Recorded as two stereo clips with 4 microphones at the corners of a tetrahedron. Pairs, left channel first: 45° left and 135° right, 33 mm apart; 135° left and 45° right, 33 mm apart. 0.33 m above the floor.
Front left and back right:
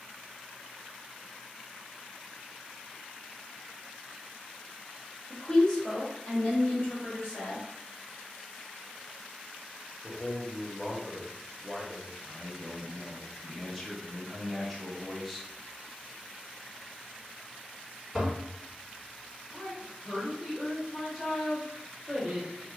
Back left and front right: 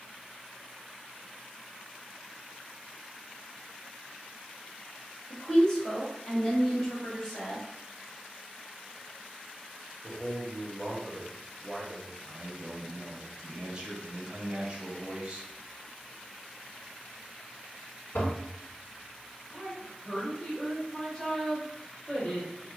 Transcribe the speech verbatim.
The queen spoke, and then the interpreter said, "Behold, you love her. Why don't I don't know?" He answered in an unnatural voice. "I've heard of the earth, my child, but it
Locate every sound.
5.3 s a woman speaking: 95° left, 0.9 m; by 7.7 s 60° left, 1.8 m
10.0 s a man speaking: 85° left, 0.9 m
12.2 s a man speaking: 45° right, 0.9 m
18.1 s a toilet flushing: 140° left, 1.2 m
19.5 s a woman speaking: 140° left, 0.9 m